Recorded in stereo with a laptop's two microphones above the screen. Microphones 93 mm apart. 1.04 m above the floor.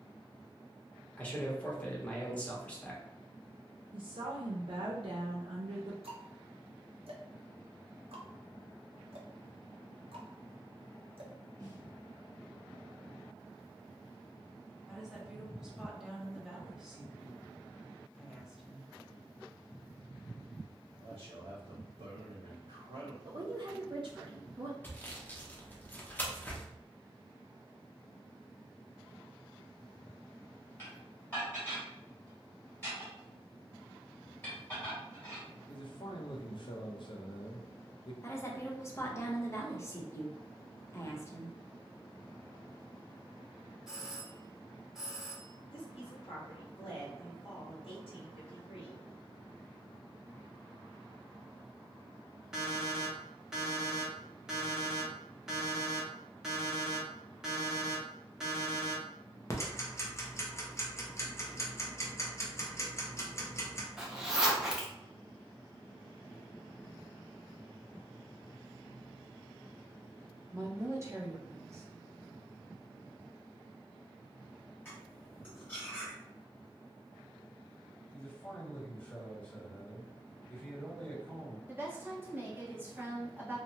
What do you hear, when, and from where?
1.2 s a man speaking: 15° left (ahead or behind), 1.0 m
3.9 s a woman speaking: 65° right (ahead or behind), 0.6 m
6.0 s ticking: 80° right, 0.7 m
11.6 s a snare drum: 40° right (ahead or behind), 1.2 m
14.9 s a woman speaking: 5° right (ahead or behind), 1.2 m
21.0 s a man speaking: 75° right (ahead or behind), 0.7 m
23.2 s a woman speaking: 55° right (ahead or behind), 0.6 m
24.8 s sawing: 20° left (ahead or behind), 0.7 m
30.8 s dishes clattering: 25° left (ahead or behind), 1.3 m
35.7 s a man speaking: 55° left (ahead or behind), 0.5 m
38.2 s a woman speaking: 25° left (ahead or behind), 0.8 m
43.9 s a doorbell: 5° right (ahead or behind), 0.9 m
45.7 s a woman speaking: 65° left (ahead or behind), 1.3 m
52.5 s an alarm clock: 5° right (ahead or behind), 0.9 m
59.5 s ticking: 30° left (ahead or behind), 0.6 m
64.0 s a zipper: 5° right (ahead or behind), 0.5 m
70.5 s a woman speaking: 30° right (ahead or behind), 0.8 m
74.8 s cutlery clinking: 20° left (ahead or behind), 1.3 m
78.1 s a man speaking: 10° left (ahead or behind), 1.2 m
81.7 s a woman speaking: 20° right (ahead or behind), 1.2 m